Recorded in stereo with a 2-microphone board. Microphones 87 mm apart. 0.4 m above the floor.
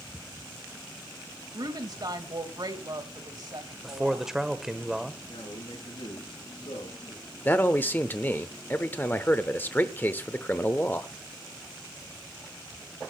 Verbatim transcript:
Rubenstein bore great love for this second. Before the trial came on. That always seemed to me, every time I heard of it, a straight case for the criminal law.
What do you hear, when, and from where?
1.5 s a woman speaking: 60° right (ahead or behind), 2 m
3.8 s a man speaking: 5° right (ahead or behind), 1.0 m
5.2 s a man speaking: 80° left, 6.5 m
7.5 s a man speaking: 20° left (ahead or behind), 0.8 m